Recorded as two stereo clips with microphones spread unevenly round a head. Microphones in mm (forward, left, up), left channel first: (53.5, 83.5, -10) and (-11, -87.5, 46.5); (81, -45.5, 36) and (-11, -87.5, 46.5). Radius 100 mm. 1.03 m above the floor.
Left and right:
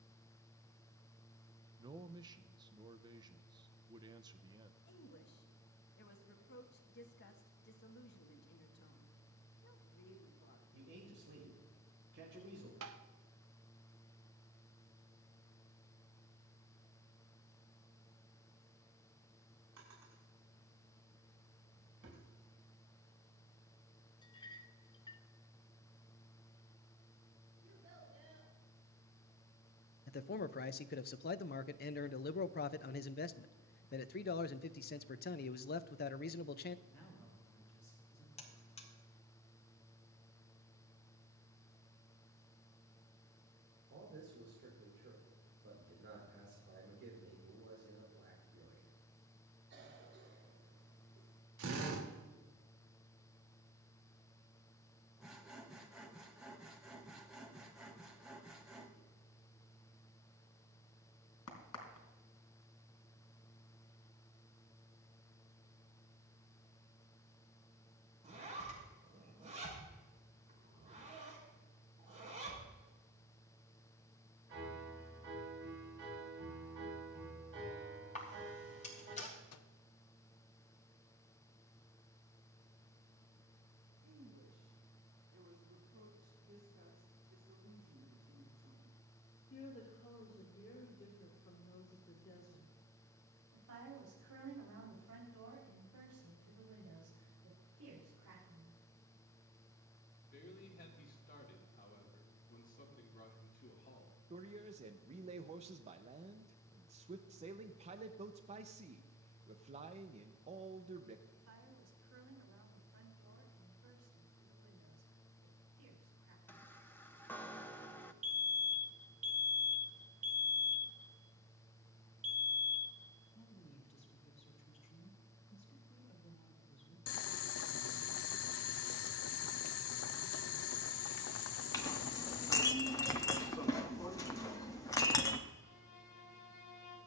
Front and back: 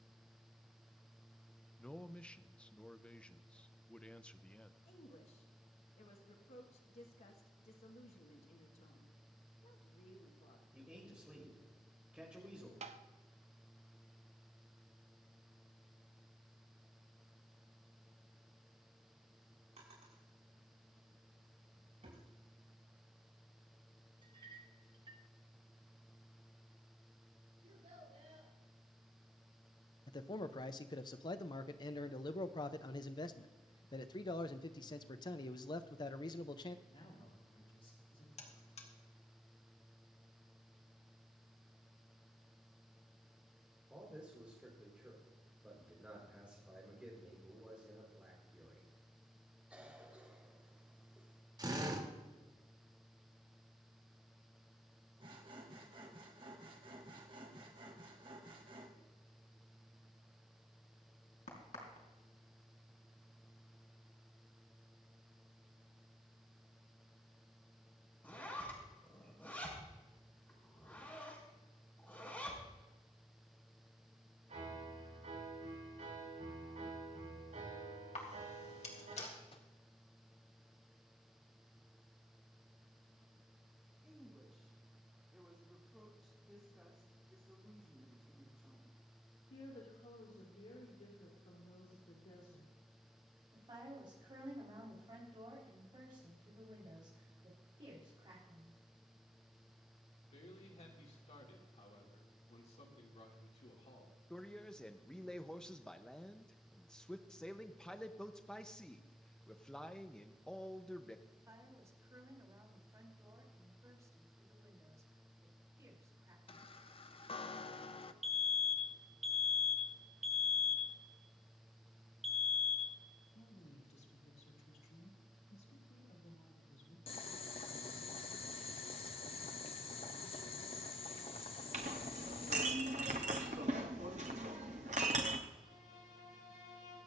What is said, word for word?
No omissions nor evasions would answer the end. English. There was reproach, disgust, disillusionment in her tone. No real reply. You ate to sleep. Catch a weasel. At the former price, he could have supplied the market and earned a liberal profit on his investment. But at three dollars and fifty cents per ton, he was left without a reasonable chance. All this was strictly true, but did not pacify McGivney, who was in a black fury. Disgust, disillusionment in her tone. Here the colors are very different from those of the desert. The fire was curling around the front door and bursting through the windows with fierce crackling. Barely had he started, however, when something brought him to a halt. Couriers and relay horses by land, and swift-sailing pilot boats by sea were flying in all directions. The fire was curling around the front door and bursting through the windows with fierce crackling. Now leave to speak of Sir Tristram, and speak we of the knight that was with him.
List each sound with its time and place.
1.8 s a man speaking: 25° right, 0.6 m
4.8 s a woman speaking: 45° left, 1.7 m
10.7 s a man speaking: 75° right, 4 m
12.8 s tapping: 140° right, 0.8 m
19.8 s a drawer: 140° right, 5.5 m
24.2 s a clink: 140° left, 0.6 m
27.6 s a child speaking: 135° right, 5.5 m
30.1 s a man speaking: 65° left, 0.6 m
36.9 s a man speaking: 10° right, 6.5 m
38.4 s a buzzer: 10° left, 1.9 m
43.9 s a man speaking: 75° right, 4.5 m
49.7 s a cough: 75° right, 4.5 m
51.6 s a drill: 105° right, 3 m
55.2 s sawing: 175° right, 1.1 m
61.5 s a crack: 60° left, 3.5 m
68.2 s a zipper: 50° right, 6 m
74.5 s a piano: 150° right, 5 m
78.2 s a camera shutter: 10° left, 3 m
79.5 s a microwave: 80° left, 0.7 m
84.0 s a woman speaking: 70° right, 2.5 m
89.5 s a woman speaking: 20° left, 3.5 m
93.5 s a woman speaking: 110° right, 4.5 m
100.3 s a man speaking: 30° left, 2.5 m
104.3 s a man speaking: 50° right, 0.8 m
111.3 s a woman speaking: 95° right, 3.5 m
116.5 s a chime: 5° right, 0.8 m
118.2 s a fire alarm: 55° right, 1.5 m
123.3 s a woman speaking: 10° left, 2.5 m
127.1 s boiling: 75° left, 0.6 m
131.7 s a clink: 150° left, 0.7 m
135.6 s a violin: 45° left, 5 m